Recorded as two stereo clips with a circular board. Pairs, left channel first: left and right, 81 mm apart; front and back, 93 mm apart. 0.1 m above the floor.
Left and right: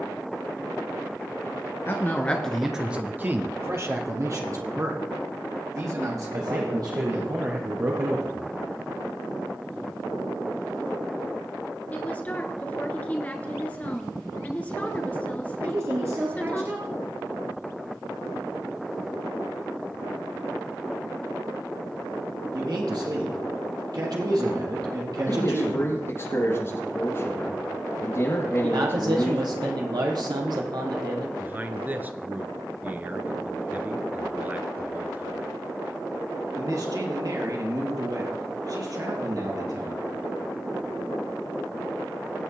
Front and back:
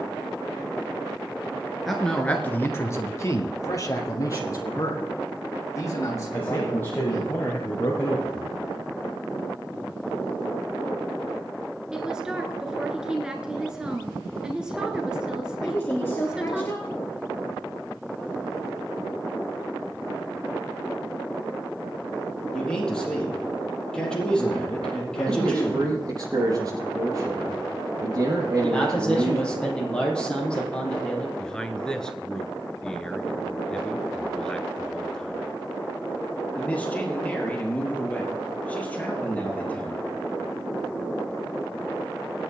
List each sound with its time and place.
1.9 s a man speaking: 90° left, 1.3 m; by 7.3 s 50° right, 6 m
6.3 s a man speaking: 65° right, 3 m
11.9 s a woman speaking: 115° left, 1.3 m
15.6 s a woman speaking: 55° right, 2 m
22.5 s a man speaking: 80° right, 4 m
25.3 s a man speaking: 145° left, 4 m
28.6 s a man speaking: 75° right, 3.5 m
31.4 s a man speaking: 70° right, 1.2 m
36.6 s a man speaking: 70° right, 3 m